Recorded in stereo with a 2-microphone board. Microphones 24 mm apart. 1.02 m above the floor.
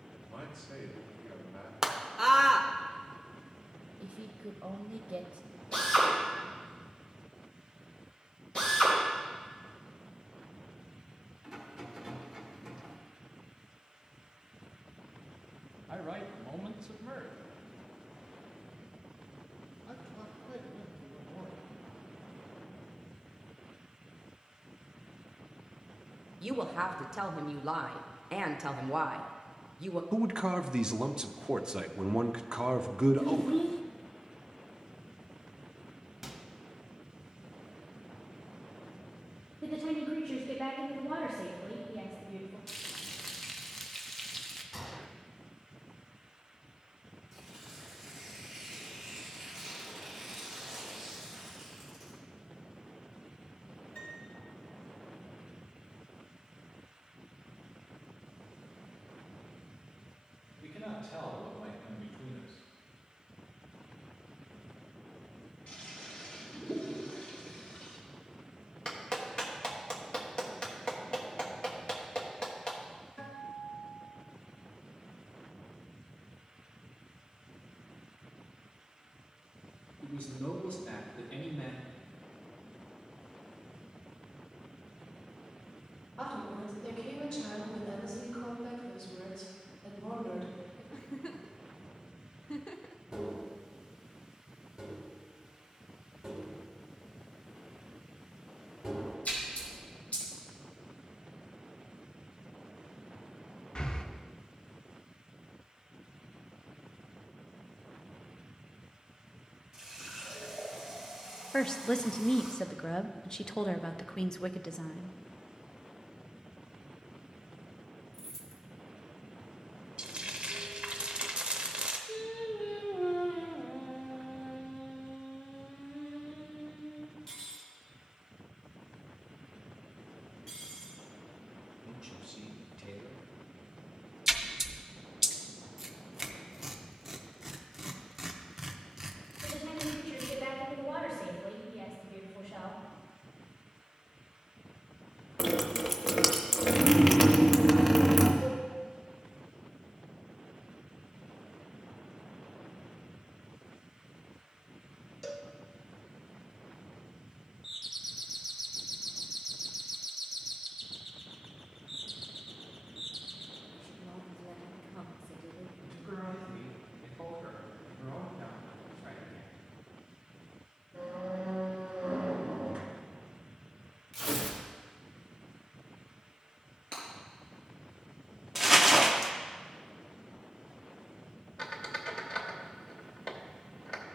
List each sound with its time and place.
0.2 s a man speaking: 15° left (ahead or behind), 2 m
1.8 s a scream: 20° right (ahead or behind), 0.8 m
4.0 s a woman speaking: 60° right (ahead or behind), 0.5 m
5.7 s a drill: 35° left (ahead or behind), 3.5 m
11.4 s a rattle: 20° right (ahead or behind), 1.5 m
15.9 s a man speaking: 35° right (ahead or behind), 0.8 m
19.9 s a man speaking: 25° left (ahead or behind), 1.5 m
26.4 s a woman speaking: 25° right (ahead or behind), 0.7 m
30.1 s a man speaking: 30° right (ahead or behind), 0.5 m
33.2 s a child speaking: 20° left (ahead or behind), 0.9 m
36.2 s a microwave: 10° right (ahead or behind), 0.8 m
39.6 s a woman speaking: 20° left (ahead or behind), 2 m
42.7 s frying: 10° left (ahead or behind), 0.8 m
44.7 s a gunshot: 10° left (ahead or behind), 1.4 m
47.3 s tearing paper: 5° right (ahead or behind), 2 m
54.0 s a piano: 60° left (ahead or behind), 1.8 m
60.6 s a man speaking: 40° left (ahead or behind), 3 m
65.7 s a toilet flushing: 65° left (ahead or behind), 1.5 m
68.8 s a clap: 40° left (ahead or behind), 1.2 m
73.2 s a guitar: 50° left (ahead or behind), 3.5 m
80.0 s a man speaking: 70° left (ahead or behind), 2.0 m
86.2 s a woman speaking: 30° left (ahead or behind), 4 m
90.9 s a giggle: 45° left (ahead or behind), 0.5 m
93.1 s tapping: 20° right (ahead or behind), 2.0 m
99.2 s a splash: 70° left (ahead or behind), 3.5 m
103.8 s breathing: 35° left (ahead or behind), 0.5 m
109.7 s a running tap: 25° right (ahead or behind), 3.5 m
111.5 s a woman speaking: 30° left (ahead or behind), 0.5 m
118.1 s keys jangling: 15° left (ahead or behind), 1.0 m
120.0 s frying: 50° right (ahead or behind), 0.8 m
122.1 s singing: 75° left (ahead or behind), 1.4 m
127.3 s cutlery clinking: 15° left (ahead or behind), 1.8 m
131.8 s a man speaking: 20° right (ahead or behind), 1.9 m
134.3 s a splash: 10° right (ahead or behind), 0.6 m
135.8 s tearing paper: 15° right (ahead or behind), 0.7 m
139.4 s a woman speaking: 10° left (ahead or behind), 4.5 m
145.4 s dripping: centre (ahead or behind), 0.8 m
148.4 s a cowbell: 20° right (ahead or behind), 2 m
155.2 s a cowbell: 10° left (ahead or behind), 0.7 m
157.6 s a doorbell: 20° right (ahead or behind), 1.1 m
163.7 s a woman speaking: 5° left (ahead or behind), 3 m
165.8 s a man speaking: 5° right (ahead or behind), 1.8 m
170.9 s a squeak: 55° right (ahead or behind), 1.3 m
174.1 s tearing paper: 10° left (ahead or behind), 1.6 m
176.9 s breaking glass: 40° left (ahead or behind), 3.5 m
178.6 s crumpling: 5° right (ahead or behind), 0.7 m
181.6 s a squeak: 40° left (ahead or behind), 0.9 m